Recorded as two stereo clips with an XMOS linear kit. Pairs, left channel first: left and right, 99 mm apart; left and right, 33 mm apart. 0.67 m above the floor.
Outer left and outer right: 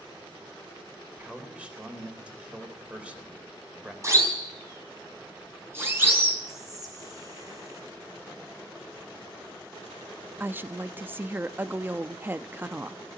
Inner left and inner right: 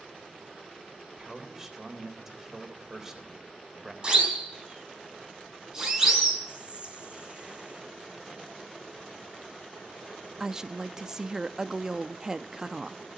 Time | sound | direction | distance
1.1 | a man speaking | 10° right (ahead or behind) | 3 m
4.0 | a siren | 30° right (ahead or behind) | 4.5 m
6.5 | whispering | 40° right (ahead or behind) | 3.5 m
10.4 | a woman speaking | 20° right (ahead or behind) | 0.5 m